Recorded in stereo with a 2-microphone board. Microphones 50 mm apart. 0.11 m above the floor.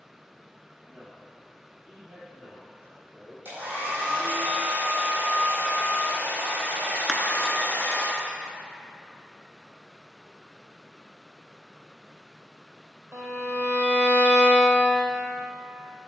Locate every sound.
0.8 s a man speaking: 20° right (ahead or behind), 1.9 m; by 4.5 s 25° right (ahead or behind), 3.5 m
3.5 s a hair dryer: 45° right (ahead or behind), 2.0 m
7.1 s crushing: 10° left (ahead or behind), 0.6 m
13.1 s a violin: 65° right (ahead or behind), 1.2 m